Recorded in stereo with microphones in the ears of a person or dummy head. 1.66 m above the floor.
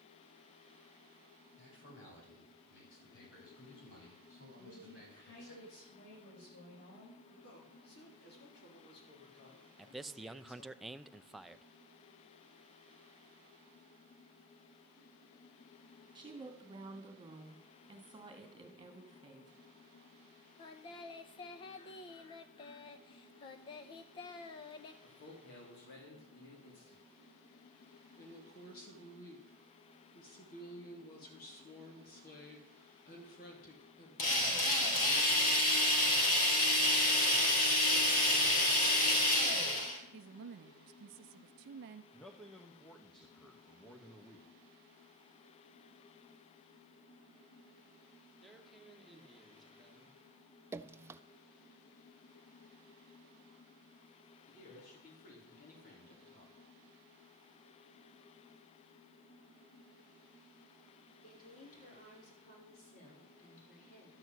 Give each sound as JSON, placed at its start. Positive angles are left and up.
{"t": 1.6, "sound": "a man speaking", "side_deg": 70, "distance_m": 7.5}
{"t": 4.5, "sound": "a woman speaking", "side_deg": 80, "distance_m": 6.5}
{"t": 7.4, "sound": "a man speaking", "side_deg": 60, "distance_m": 5.0}
{"t": 9.8, "sound": "a man speaking", "side_deg": -5, "distance_m": 0.5}
{"t": 16.1, "sound": "a woman speaking", "side_deg": -20, "distance_m": 2.5}
{"t": 20.6, "sound": "singing", "side_deg": 20, "distance_m": 0.8}
{"t": 25.0, "sound": "a man speaking", "side_deg": 55, "distance_m": 3.5}
{"t": 28.2, "sound": "a woman speaking", "side_deg": 50, "distance_m": 2.5}
{"t": 34.2, "sound": "a drill", "side_deg": 45, "distance_m": 4.5}
{"t": 40.1, "sound": "a woman speaking", "side_deg": -55, "distance_m": 0.6}
{"t": 42.1, "sound": "a man speaking", "side_deg": 5, "distance_m": 1.1}
{"t": 48.4, "sound": "a man speaking", "side_deg": 0, "distance_m": 2.5}
{"t": 50.7, "sound": "dripping", "side_deg": -15, "distance_m": 0.5}
{"t": 54.5, "sound": "a man speaking", "side_deg": 50, "distance_m": 5.0}
{"t": 61.2, "sound": "a woman speaking", "side_deg": 50, "distance_m": 6.0}